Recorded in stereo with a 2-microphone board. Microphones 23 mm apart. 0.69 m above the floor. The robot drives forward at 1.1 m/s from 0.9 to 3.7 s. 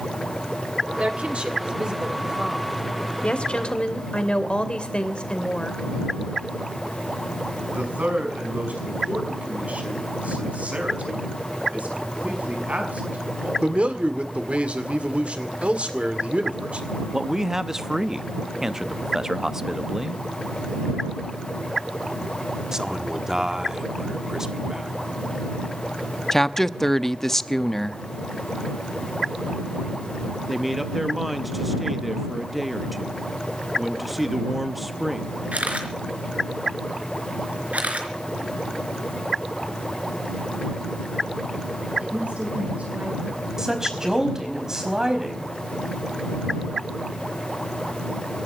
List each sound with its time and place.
1.0 s a woman speaking: 65° right (ahead or behind), 2.0 m; by 2.7 s 35° right (ahead or behind), 3 m
3.2 s a woman speaking: 55° left (ahead or behind), 2 m; by 5.8 s 45° left (ahead or behind), 2.5 m
7.7 s a man speaking: 75° right (ahead or behind), 5 m
13.6 s a man speaking: 65° right (ahead or behind), 2.0 m
17.1 s a man speaking: 25° right (ahead or behind), 0.7 m
22.7 s a man speaking: 25° right (ahead or behind), 1.4 m
26.3 s a woman speaking: 10° left (ahead or behind), 0.7 m
30.5 s a man speaking: 10° right (ahead or behind), 1.0 m
35.5 s a camera shutter: 65° right (ahead or behind), 4 m
42.0 s a woman speaking: 65° right (ahead or behind), 9.5 m
43.6 s a woman speaking: 25° right (ahead or behind), 4.5 m